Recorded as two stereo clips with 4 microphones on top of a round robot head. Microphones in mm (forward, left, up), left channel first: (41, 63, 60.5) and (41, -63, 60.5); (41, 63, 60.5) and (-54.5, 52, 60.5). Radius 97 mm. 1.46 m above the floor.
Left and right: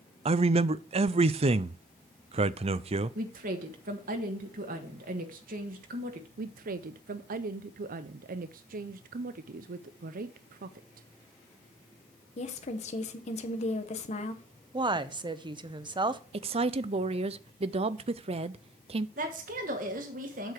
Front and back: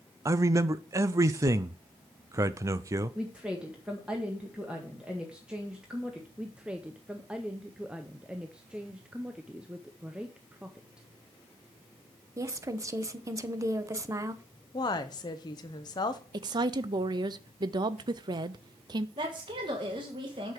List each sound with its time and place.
0.2 s a man speaking: 120° right, 0.5 m
3.1 s a woman speaking: 90° right, 1.6 m
6.4 s a woman speaking: 90° right, 0.5 m
12.4 s a woman speaking: 130° left, 1.1 m
14.7 s a woman speaking: 40° right, 0.9 m
16.3 s a woman speaking: 130° right, 0.5 m
19.2 s a woman speaking: 120° right, 1.3 m